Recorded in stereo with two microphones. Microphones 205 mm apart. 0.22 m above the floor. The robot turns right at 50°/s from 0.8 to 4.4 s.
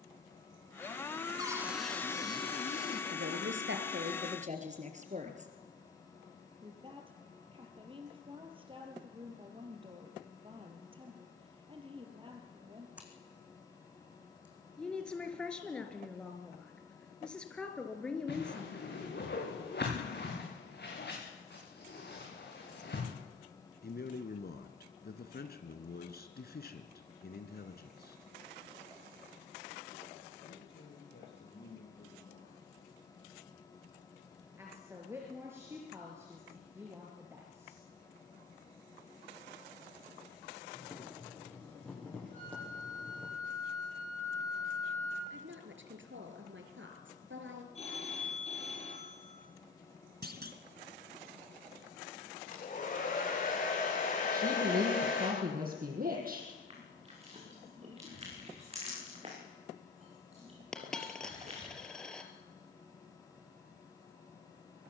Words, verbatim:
Waited respectfully for the judge's next words. With that, Kathleen glanced out of the room by one door with a violent temper, and he laughed and went. You need some refreshment after your long walk. Missus Cropper will bring you in something. He merely remarked that the Frenchman was deficient in intelligence. Ask Sir Whitmore's shoe polishers if you want the best. I've not much control of my thoughts, but I... She believed the coffee was bewitched.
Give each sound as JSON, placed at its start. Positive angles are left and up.
{"t": 1.4, "sound": "a cupboard door", "azimuth_deg": -25, "distance_m": 2.5}
{"t": 3.1, "sound": "a woman speaking", "azimuth_deg": -105, "distance_m": 3.5}
{"t": 6.6, "sound": "a woman speaking", "side_deg": -25, "distance_m": 4.5}
{"t": 13.0, "sound": "scissors", "side_deg": -5, "distance_m": 4.0}
{"t": 14.8, "sound": "a woman speaking", "side_deg": 5, "distance_m": 3.5}
{"t": 18.3, "sound": "a whoosh", "side_deg": 55, "distance_m": 8.5}
{"t": 23.8, "sound": "a man speaking", "side_deg": 55, "distance_m": 2.5}
{"t": 30.4, "sound": "a man speaking", "side_deg": 65, "distance_m": 7.0}
{"t": 34.6, "sound": "a woman speaking", "side_deg": -10, "distance_m": 4.0}
{"t": 40.7, "sound": "boiling", "side_deg": 5, "distance_m": 8.5}
{"t": 42.3, "sound": "a flute", "side_deg": 35, "distance_m": 10.0}
{"t": 45.3, "sound": "a woman speaking", "side_deg": -75, "distance_m": 4.0}
{"t": 47.8, "sound": "a phone ringing", "side_deg": 30, "distance_m": 5.0}
{"t": 50.2, "sound": "a clunk", "side_deg": -55, "distance_m": 1.7}
{"t": 52.5, "sound": "a hair dryer", "side_deg": 40, "distance_m": 5.5}
{"t": 54.3, "sound": "a woman speaking", "side_deg": -45, "distance_m": 6.0}
{"t": 56.7, "sound": "crushing", "side_deg": -30, "distance_m": 8.0}
{"t": 60.7, "sound": "a dropped coin", "side_deg": 5, "distance_m": 2.5}